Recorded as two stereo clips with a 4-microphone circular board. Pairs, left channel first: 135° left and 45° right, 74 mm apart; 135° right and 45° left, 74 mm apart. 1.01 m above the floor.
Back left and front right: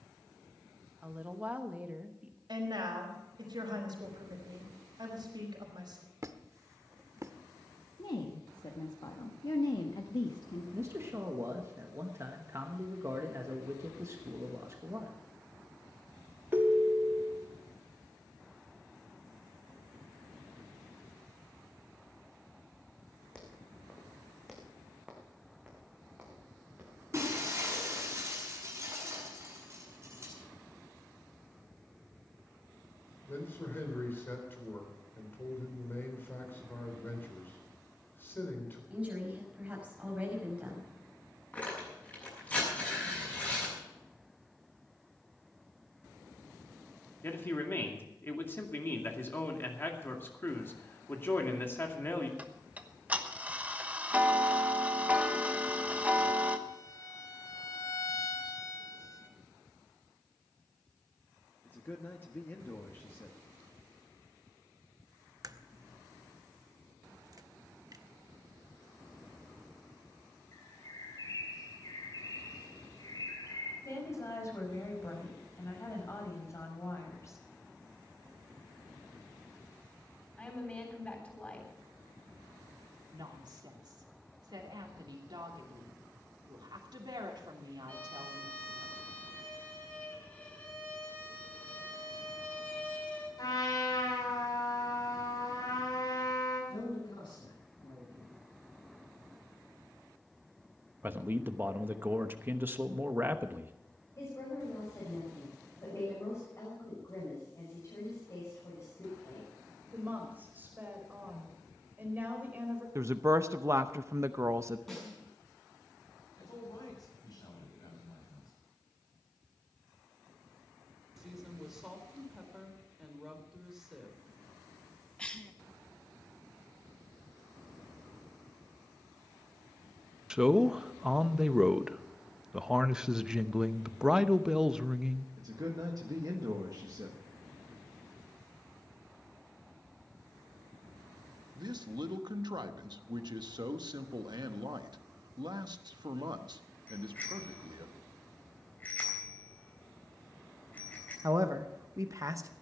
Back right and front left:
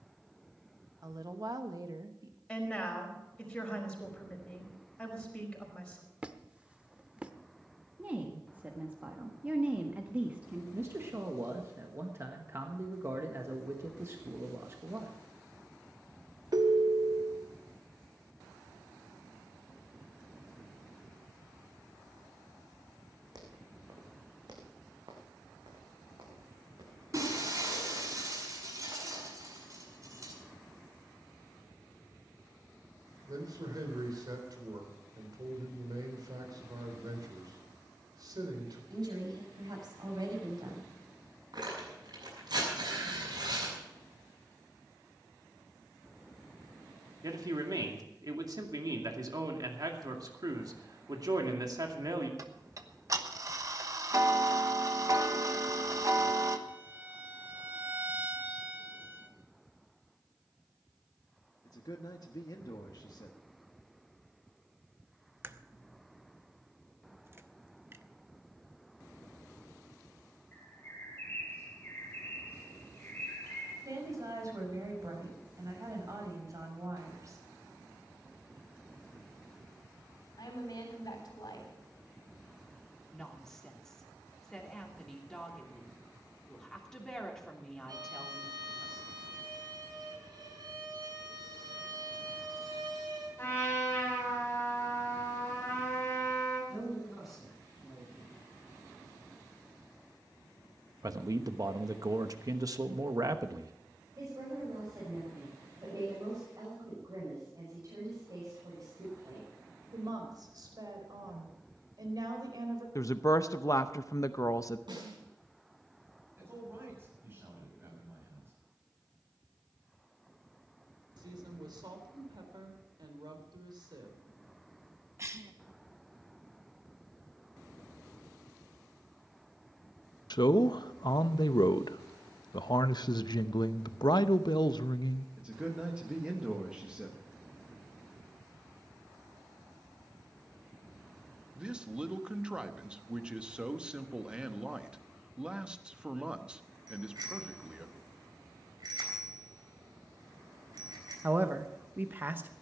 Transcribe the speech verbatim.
A little while later, the And now, if your highness will permit me, I will speak of myself. Nay, said Mansfield, your name, at least, can... Mister Shaw was, at one time, commonly regarded as a wit of the school of Oscar Wilde. Then Sir Henry set to work and told him the main facts of our adventures, sitting to... Injury had perhaps already been done. Yet if he remained, it would simply mean that his own and Hagthorpe's crews would join in the Saturnalia... It's a good night to be indoors, she said. Danny's eyes were very bright, and I had an audience on wires. I am a man come back to life. Nonsense, said Anthony doggedly. You'll have to bear it from me, I tell you. Presently, the bottom of the gorge began to slope more rapidly. His brother-in-law said nothing, but made a most eloquent grimace as he turned his face toward his flute player. The months sped on, and now the anniversary... There was a burst of laughter from the girls at... It's all right, he shouted out of my house. Season with salt and pepper and rub through a sieve. So, on they rode, the harnesses jingling, the bridle bells ringing. It's a good night to be indoors, she said. This little contrivance, which is so simple and light, lasts for months and is perfectly... However, we passed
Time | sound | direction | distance
1.0 | a woman speaking | 20° left | 1.4 m
2.5 | a woman speaking | 55° right | 5 m
6.2 | a squeak | 20° right | 0.8 m
8.0 | a woman speaking | 115° left | 1.3 m
10.7 | a man speaking | 5° right | 1.5 m
16.5 | a ringtone | 15° left | 1.0 m
23.4 | footsteps | 60° left | 3 m
27.1 | breaking glass | 5° left | 6 m
33.3 | a man speaking | 70° left | 4 m
38.9 | a woman speaking | 25° left | 5.5 m
41.5 | tearing paper | 65° left | 7 m
47.2 | a man speaking | 75° left | 2.5 m
52.4 | ticking | 20° left | 1.1 m
56.7 | a violin | 105° left | 1.3 m
61.6 | a man speaking | 165° right | 1.3 m
65.4 | a crack | 10° right | 0.7 m
70.5 | a bird | 160° left | 8 m
73.8 | a woman speaking | 85° left | 5 m
80.4 | a woman speaking | 155° right | 3.5 m
83.1 | a woman speaking | 50° right | 3 m
87.9 | a violin | 65° left | 5 m
93.4 | a trumpet | 165° left | 8 m
96.7 | a man speaking | 130° left | 9 m
101.0 | a man speaking | 15° left | 1.0 m
104.2 | a woman speaking | 85° left | 6 m
109.9 | a woman speaking | 20° left | 4 m
113.0 | a woman speaking | 95° right | 0.6 m
114.9 | a snare drum | 45° left | 6 m
116.4 | a man speaking | 105° left | 6 m
121.2 | a woman speaking | 40° left | 3.5 m
125.2 | a cough | 65° left | 1.0 m
130.3 | a man speaking | 125° right | 0.6 m
135.4 | a man speaking | 30° right | 1.6 m
141.6 | a man speaking | 30° right | 1.0 m
146.9 | a bicycle bell | 65° left | 3.5 m
151.2 | a man speaking | 15° right | 0.9 m